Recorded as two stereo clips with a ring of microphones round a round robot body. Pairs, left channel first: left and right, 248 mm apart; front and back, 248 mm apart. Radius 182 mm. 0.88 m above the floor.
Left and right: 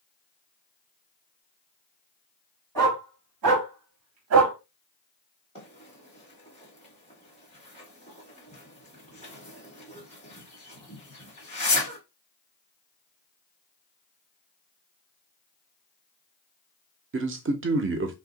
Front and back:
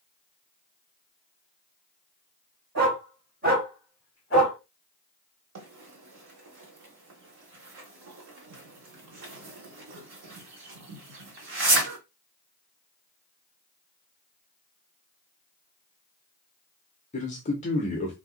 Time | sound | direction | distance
2.8 | a dog barking | 130° right | 1.2 m
5.5 | a bird | 165° left | 1.2 m
17.1 | a man speaking | 60° right | 0.6 m